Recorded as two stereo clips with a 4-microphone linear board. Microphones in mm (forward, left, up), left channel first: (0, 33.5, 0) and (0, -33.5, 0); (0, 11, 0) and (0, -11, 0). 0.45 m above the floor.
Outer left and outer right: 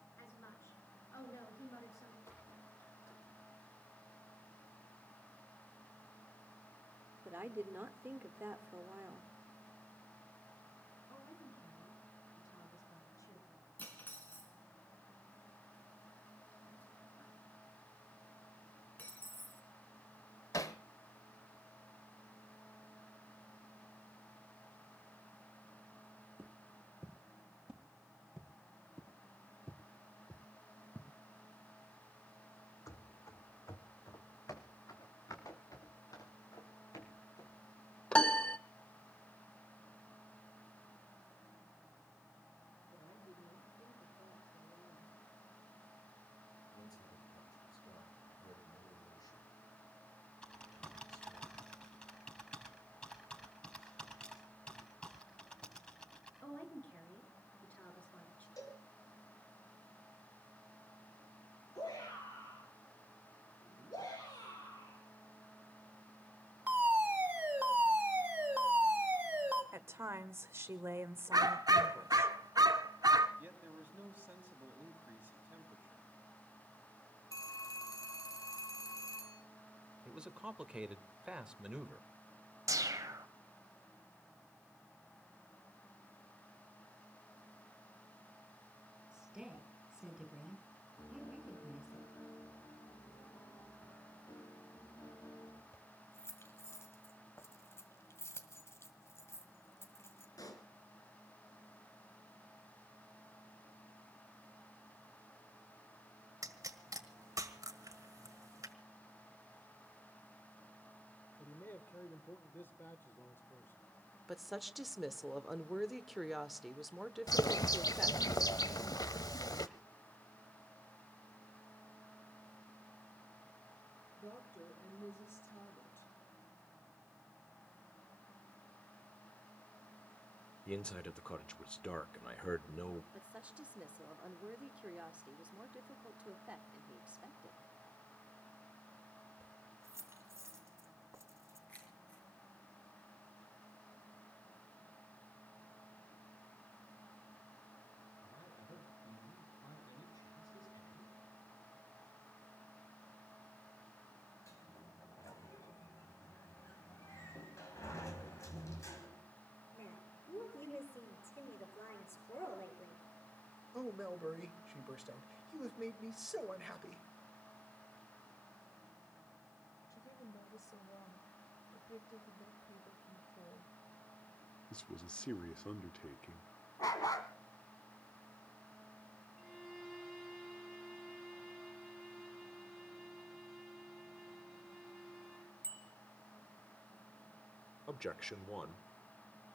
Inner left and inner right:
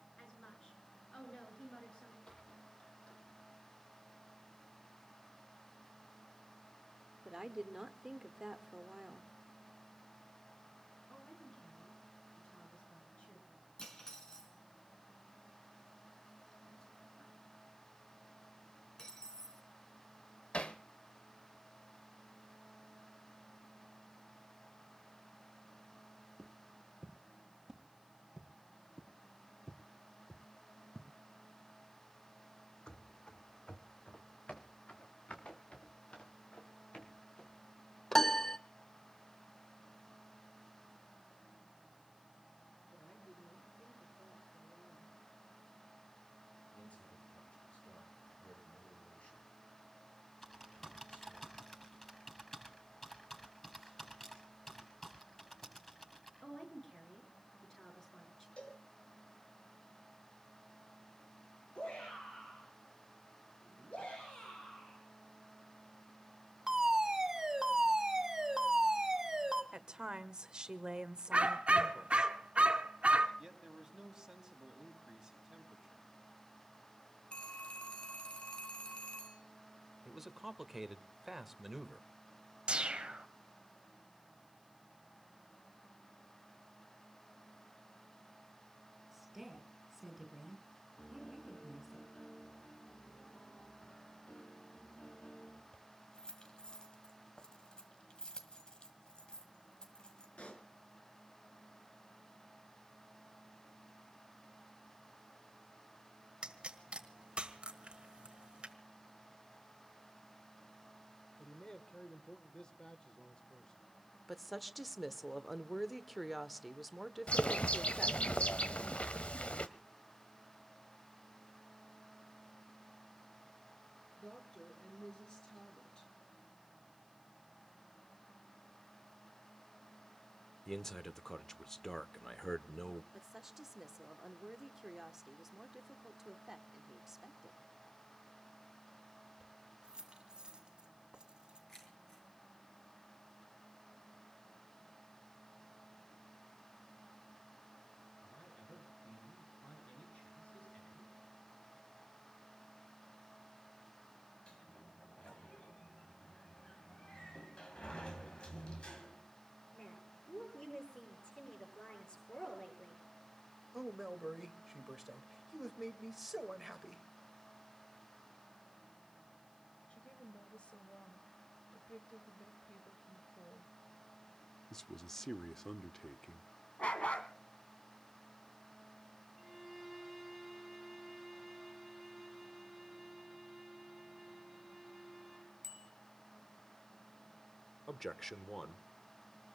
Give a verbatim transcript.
as much. Oh no, he muttered something. But I did not think of that for a while. Oh, I can tell you. Tom was not cheerful. Oh, I can carry it. The child was lunch. At times, she lay in silent anguish. Yet there was no sensible increase in temperature. It was a complicated, fast maneuver. Stay, said Degran. I recognize it. But he may have carried important dispatches on his person. But such dismissal of unworthy curiosity was more difficult to effect. Doctor and Missus Talbot. The inside of the cottage was dark, and I heard no... But such dismissal of unworthy curiosity was more difficult to effect than he expected. Oh, Melbury, she burst out, you have made me so unhappy. She didn't notice so long. The paper did not pay the key for. This was a serious undertaking. Objection one.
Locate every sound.
0.2 s a woman speaking: 40° left (ahead or behind), 7.5 m; by 2.2 s 50° left (ahead or behind), 7.5 m
2.3 s a squeak: 45° left (ahead or behind), 7.5 m
7.2 s a woman speaking: 30° right (ahead or behind), 1.5 m
11.1 s a woman speaking: 55° left (ahead or behind), 7 m
13.8 s cutlery clinking: 30° left (ahead or behind), 3.5 m
20.5 s hammering: 60° left (ahead or behind), 1.2 m
26.4 s footsteps: 30° right (ahead or behind), 4 m; by 31.1 s 25° left (ahead or behind), 4.5 m
32.9 s running footsteps: 55° left (ahead or behind), 1.2 m; by 37.6 s 60° left (ahead or behind), 4.5 m
38.1 s a piano: 15° left (ahead or behind), 0.5 m
42.9 s a woman speaking: 80° left, 7 m
46.7 s a man speaking: 80° left, 8.5 m
50.4 s typing on a keyboard: 15° left (ahead or behind), 6.5 m
56.4 s a woman speaking: 25° left (ahead or behind), 7 m
58.6 s a cowbell: 60° left (ahead or behind), 4.5 m
61.8 s a shout: 75° left (ahead or behind), 7.5 m
66.7 s a fire alarm: 20° right (ahead or behind), 2.5 m
69.7 s a woman speaking: 40° right (ahead or behind), 1.4 m
71.3 s a dog barking: 75° right (ahead or behind), 1.9 m
73.4 s a man speaking: 25° right (ahead or behind), 3.5 m
77.3 s a phone ringing: 55° left (ahead or behind), 3 m
80.0 s a man speaking: 15° right (ahead or behind), 1.6 m
82.7 s a whoosh: 60° right (ahead or behind), 1.4 m
89.1 s a woman speaking: 10° right (ahead or behind), 9.5 m
91.0 s a piano: 65° left (ahead or behind), 7 m
95.7 s keys jangling: 45° left (ahead or behind), 1.8 m
100.4 s a pop: 65° left (ahead or behind), 2.5 m
106.4 s a pop: 60° right (ahead or behind), 1.6 m
111.4 s a man speaking: 35° left (ahead or behind), 1.4 m
114.3 s a woman speaking: centre (ahead or behind), 1.1 m
117.3 s a bird: 75° left (ahead or behind), 1.1 m
124.2 s a woman speaking: 40° left (ahead or behind), 6 m
130.7 s a man speaking: 15° left (ahead or behind), 1.0 m
133.1 s a woman speaking: 20° right (ahead or behind), 1.1 m
139.4 s keys jangling: 40° right (ahead or behind), 2.5 m
141.7 s keys jangling: 25° left (ahead or behind), 6 m
148.2 s a man speaking: 80° left, 7 m
154.5 s a sliding door: 50° left (ahead or behind), 3 m
159.7 s a woman speaking: 40° left (ahead or behind), 7.5 m
163.7 s a man speaking: 5° right (ahead or behind), 2.0 m
169.9 s a woman speaking: 60° left (ahead or behind), 1.6 m
174.7 s a man speaking: 15° left (ahead or behind), 0.8 m
176.8 s a dog barking: 70° left (ahead or behind), 1.7 m
179.4 s a violin: 5° left (ahead or behind), 8.5 m
185.6 s a bicycle bell: 25° right (ahead or behind), 3 m
187.9 s a man speaking: 10° left (ahead or behind), 1.3 m